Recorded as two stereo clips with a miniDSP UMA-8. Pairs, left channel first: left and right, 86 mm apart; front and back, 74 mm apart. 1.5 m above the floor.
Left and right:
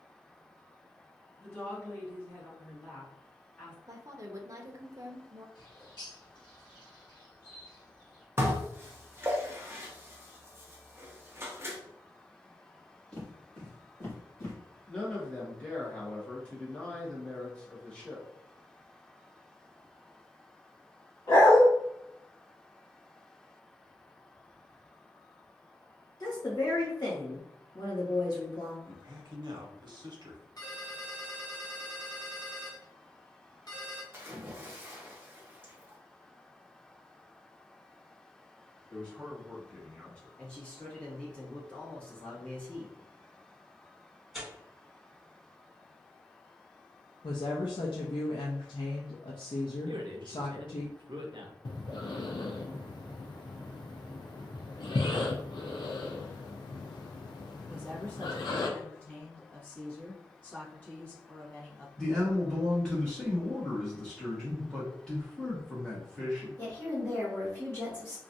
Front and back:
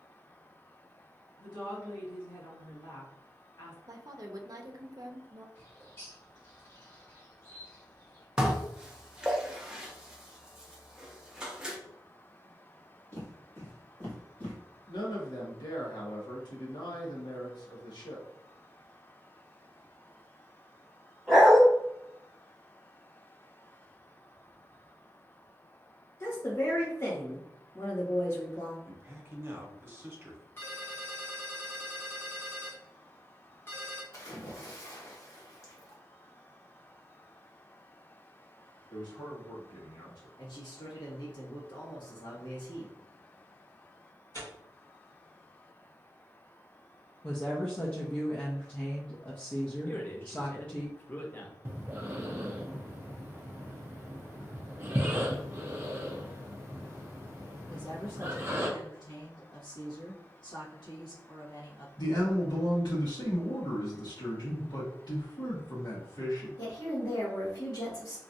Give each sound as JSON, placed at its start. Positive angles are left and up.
{"t": 1.4, "sound": "a woman speaking", "azimuth_deg": 25, "distance_m": 2.0}
{"t": 3.9, "sound": "a woman speaking", "azimuth_deg": -140, "distance_m": 0.5}
{"t": 5.5, "sound": "a bird", "azimuth_deg": 55, "distance_m": 1.2}
{"t": 8.4, "sound": "dishes clattering", "azimuth_deg": -110, "distance_m": 0.6}
{"t": 13.1, "sound": "footsteps", "azimuth_deg": 25, "distance_m": 2.0}
{"t": 14.9, "sound": "a man speaking", "azimuth_deg": 15, "distance_m": 1.0}
{"t": 21.3, "sound": "a dog barking", "azimuth_deg": 85, "distance_m": 1.4}
{"t": 26.2, "sound": "a woman speaking", "azimuth_deg": 50, "distance_m": 1.4}
{"t": 28.9, "sound": "a man speaking", "azimuth_deg": -120, "distance_m": 0.9}
{"t": 30.6, "sound": "a ringtone", "azimuth_deg": 55, "distance_m": 1.1}
{"t": 34.1, "sound": "a splash", "azimuth_deg": -30, "distance_m": 0.9}
{"t": 38.9, "sound": "a man speaking", "azimuth_deg": 15, "distance_m": 1.6}
{"t": 40.4, "sound": "a man speaking", "azimuth_deg": 15, "distance_m": 1.4}
{"t": 44.3, "sound": "tearing paper", "azimuth_deg": -5, "distance_m": 2.0}
{"t": 47.2, "sound": "a woman speaking", "azimuth_deg": 70, "distance_m": 0.6}
{"t": 49.9, "sound": "a man speaking", "azimuth_deg": -65, "distance_m": 0.7}
{"t": 51.6, "sound": "breathing", "azimuth_deg": 120, "distance_m": 0.5}
{"t": 57.7, "sound": "a woman speaking", "azimuth_deg": 20, "distance_m": 1.3}
{"t": 62.0, "sound": "a man speaking", "azimuth_deg": 10, "distance_m": 1.4}
{"t": 66.6, "sound": "a woman speaking", "azimuth_deg": 25, "distance_m": 1.8}